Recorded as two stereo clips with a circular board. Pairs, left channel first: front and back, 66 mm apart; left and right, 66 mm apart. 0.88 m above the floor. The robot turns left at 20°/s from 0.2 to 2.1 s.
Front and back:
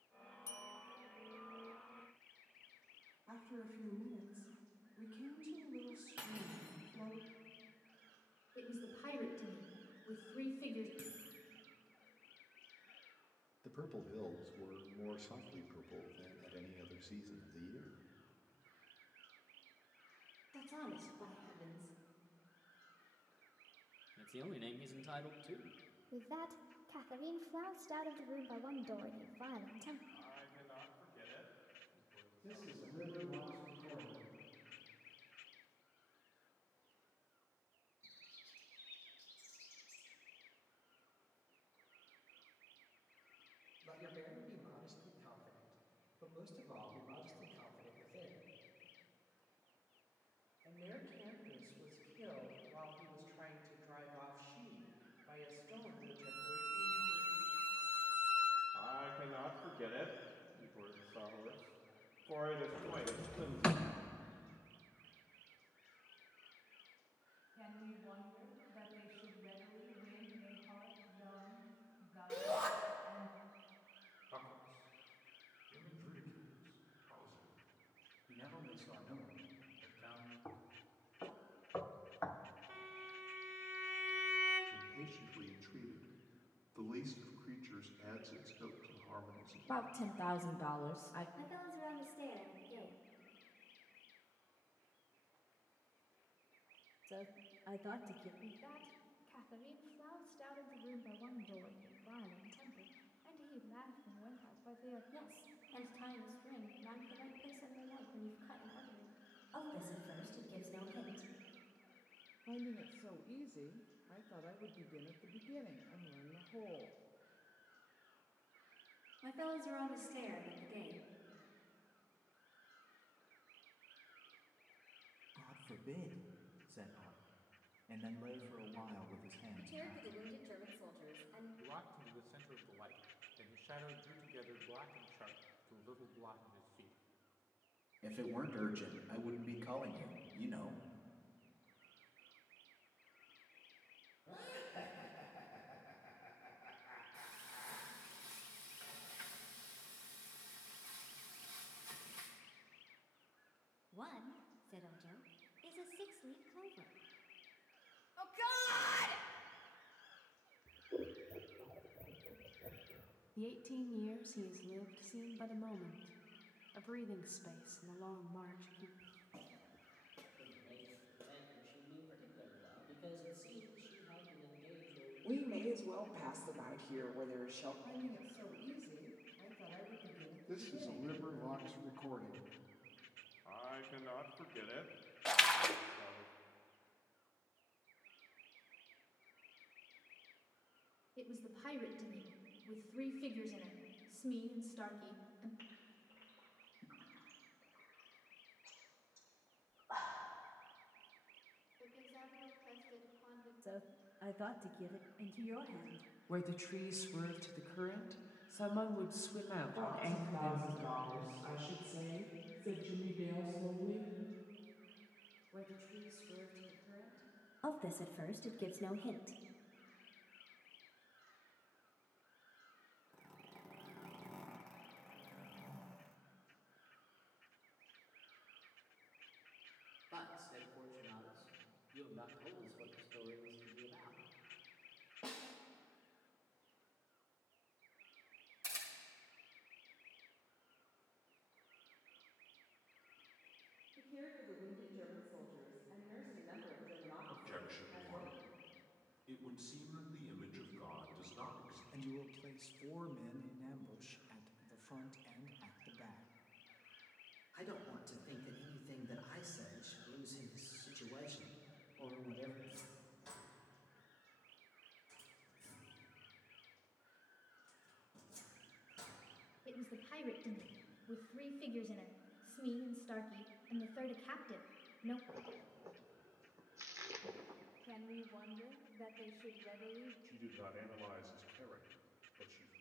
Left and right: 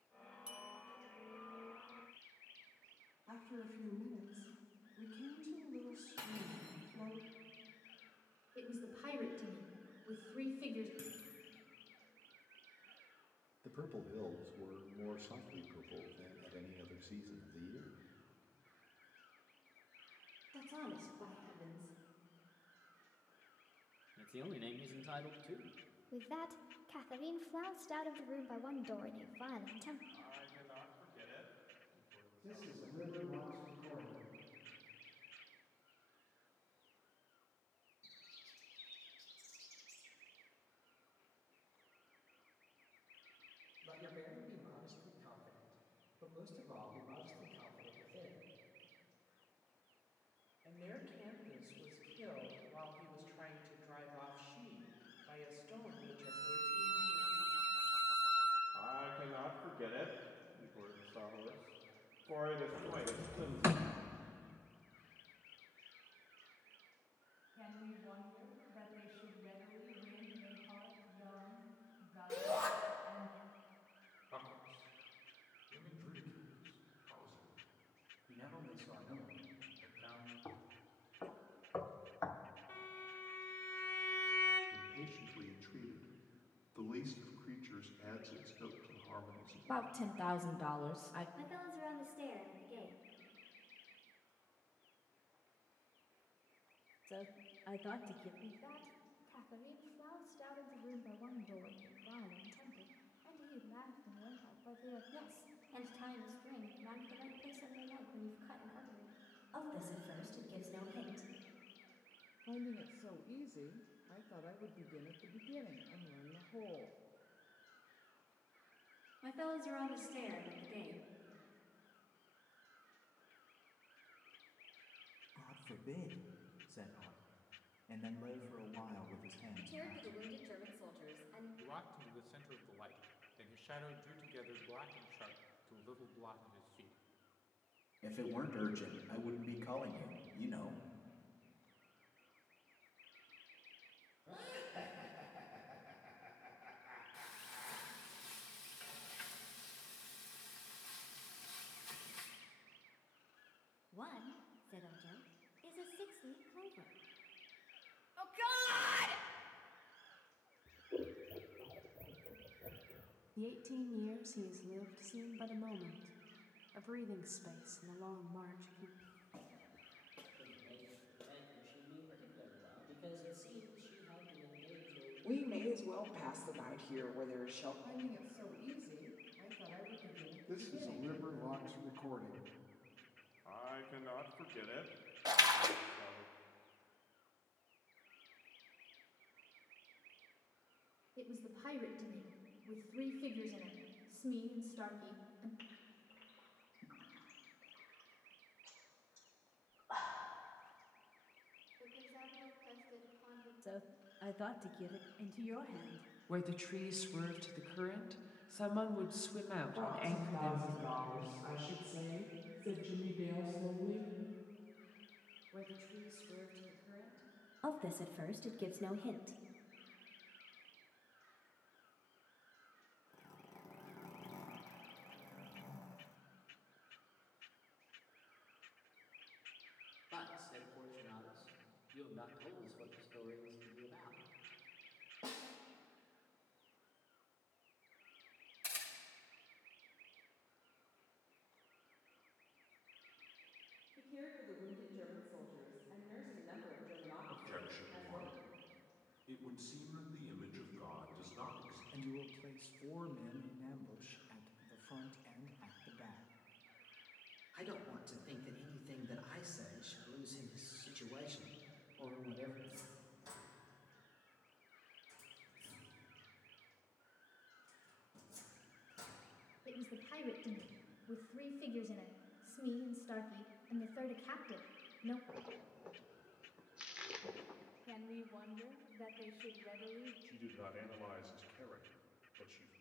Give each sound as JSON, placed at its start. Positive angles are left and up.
{"t": 0.5, "sound": "a bell", "azimuth_deg": -20, "distance_m": 1.1}
{"t": 3.3, "sound": "a woman speaking", "azimuth_deg": -120, "distance_m": 4.0}
{"t": 6.2, "sound": "cutlery clinking", "azimuth_deg": -115, "distance_m": 2.5}
{"t": 8.6, "sound": "a woman speaking", "azimuth_deg": -40, "distance_m": 3.0}
{"t": 11.0, "sound": "a dropped coin", "azimuth_deg": -120, "distance_m": 2.0}
{"t": 13.6, "sound": "a man speaking", "azimuth_deg": -80, "distance_m": 0.9}
{"t": 20.5, "sound": "a woman speaking", "azimuth_deg": -90, "distance_m": 3.0}
{"t": 24.2, "sound": "a man speaking", "azimuth_deg": -100, "distance_m": 0.6}
{"t": 26.1, "sound": "a woman speaking", "azimuth_deg": 180, "distance_m": 0.6}
{"t": 30.1, "sound": "a man speaking", "azimuth_deg": -55, "distance_m": 4.0}
{"t": 32.4, "sound": "a man speaking", "azimuth_deg": -105, "distance_m": 5.0}
{"t": 38.0, "sound": "a bird", "azimuth_deg": -55, "distance_m": 2.5}
{"t": 43.8, "sound": "a man speaking", "azimuth_deg": -100, "distance_m": 3.5}
{"t": 50.6, "sound": "a woman speaking", "azimuth_deg": -150, "distance_m": 4.5}
{"t": 56.2, "sound": "a violin", "azimuth_deg": -90, "distance_m": 4.5}
{"t": 58.7, "sound": "a man speaking", "azimuth_deg": -115, "distance_m": 1.1}
{"t": 62.7, "sound": "a sliding door", "azimuth_deg": -70, "distance_m": 0.7}
{"t": 67.5, "sound": "a woman speaking", "azimuth_deg": -115, "distance_m": 4.0}
{"t": 72.3, "sound": "a shout", "azimuth_deg": -75, "distance_m": 5.0}
{"t": 74.3, "sound": "a man speaking", "azimuth_deg": -155, "distance_m": 3.5}
{"t": 78.3, "sound": "a man speaking", "azimuth_deg": -100, "distance_m": 3.0}
{"t": 80.5, "sound": "knocking", "azimuth_deg": 50, "distance_m": 0.7}
{"t": 82.7, "sound": "a violin", "azimuth_deg": 145, "distance_m": 1.1}
{"t": 84.7, "sound": "a man speaking", "azimuth_deg": 150, "distance_m": 2.0}
{"t": 89.7, "sound": "a woman speaking", "azimuth_deg": 5, "distance_m": 0.6}
{"t": 91.4, "sound": "a woman speaking", "azimuth_deg": -30, "distance_m": 3.0}
{"t": 97.1, "sound": "a woman speaking", "azimuth_deg": 165, "distance_m": 0.9}
{"t": 98.4, "sound": "a woman speaking", "azimuth_deg": 75, "distance_m": 1.0}
{"t": 105.1, "sound": "a woman speaking", "azimuth_deg": -55, "distance_m": 2.0}
{"t": 109.5, "sound": "a woman speaking", "azimuth_deg": -65, "distance_m": 4.0}
{"t": 112.5, "sound": "a woman speaking", "azimuth_deg": 65, "distance_m": 0.5}
{"t": 119.2, "sound": "a woman speaking", "azimuth_deg": -165, "distance_m": 2.0}
{"t": 125.3, "sound": "a man speaking", "azimuth_deg": 130, "distance_m": 0.8}
{"t": 129.6, "sound": "a woman speaking", "azimuth_deg": -165, "distance_m": 2.5}
{"t": 131.6, "sound": "a man speaking", "azimuth_deg": -175, "distance_m": 0.9}
{"t": 138.0, "sound": "a man speaking", "azimuth_deg": 130, "distance_m": 1.2}
{"t": 144.3, "sound": "laughter", "azimuth_deg": -35, "distance_m": 3.0}
{"t": 147.1, "sound": "frying", "azimuth_deg": 175, "distance_m": 2.0}
{"t": 153.9, "sound": "a woman speaking", "azimuth_deg": 105, "distance_m": 0.6}
{"t": 158.2, "sound": "a shout", "azimuth_deg": -30, "distance_m": 0.9}
{"t": 160.7, "sound": "scissors", "azimuth_deg": -130, "distance_m": 0.5}
{"t": 163.4, "sound": "a woman speaking", "azimuth_deg": -60, "distance_m": 0.7}
{"t": 169.0, "sound": "footsteps", "azimuth_deg": -140, "distance_m": 3.0}
{"t": 170.4, "sound": "a man speaking", "azimuth_deg": -70, "distance_m": 5.0}
{"t": 175.2, "sound": "a woman speaking", "azimuth_deg": -160, "distance_m": 1.7}
{"t": 177.8, "sound": "a woman speaking", "azimuth_deg": -40, "distance_m": 4.0}
{"t": 180.5, "sound": "a man speaking", "azimuth_deg": -105, "distance_m": 1.3}
{"t": 183.4, "sound": "a man speaking", "azimuth_deg": 55, "distance_m": 0.8}
{"t": 185.2, "sound": "a splash", "azimuth_deg": -80, "distance_m": 0.6}
{"t": 191.2, "sound": "a woman speaking", "azimuth_deg": -85, "distance_m": 1.6}
{"t": 195.6, "sound": "a gasp", "azimuth_deg": -135, "distance_m": 4.0}
{"t": 201.8, "sound": "a woman speaking", "azimuth_deg": -85, "distance_m": 4.0}
{"t": 203.6, "sound": "a woman speaking", "azimuth_deg": -170, "distance_m": 0.8}
{"t": 206.3, "sound": "a woman speaking", "azimuth_deg": 15, "distance_m": 0.7}
{"t": 209.8, "sound": "a woman speaking", "azimuth_deg": -130, "distance_m": 2.5}
{"t": 215.5, "sound": "a woman speaking", "azimuth_deg": -135, "distance_m": 3.5}
{"t": 217.6, "sound": "a woman speaking", "azimuth_deg": -40, "distance_m": 0.8}
{"t": 223.1, "sound": "a zipper", "azimuth_deg": 85, "distance_m": 1.2}
{"t": 230.1, "sound": "a man speaking", "azimuth_deg": 165, "distance_m": 1.9}
{"t": 235.2, "sound": "a snare drum", "azimuth_deg": -75, "distance_m": 1.6}
{"t": 238.6, "sound": "a camera shutter", "azimuth_deg": -145, "distance_m": 2.5}
{"t": 244.0, "sound": "a woman speaking", "azimuth_deg": -135, "distance_m": 5.0}
{"t": 247.3, "sound": "a man speaking", "azimuth_deg": -100, "distance_m": 3.0}
{"t": 251.9, "sound": "a man speaking", "azimuth_deg": 75, "distance_m": 0.8}
{"t": 257.5, "sound": "a man speaking", "azimuth_deg": -20, "distance_m": 1.6}
{"t": 262.7, "sound": "a cupboard door", "azimuth_deg": -80, "distance_m": 4.0}
{"t": 269.6, "sound": "a woman speaking", "azimuth_deg": 70, "distance_m": 1.1}
{"t": 275.3, "sound": "a splash", "azimuth_deg": -160, "distance_m": 0.7}
{"t": 277.9, "sound": "a woman speaking", "azimuth_deg": -145, "distance_m": 1.3}
{"t": 280.2, "sound": "a man speaking", "azimuth_deg": -165, "distance_m": 1.2}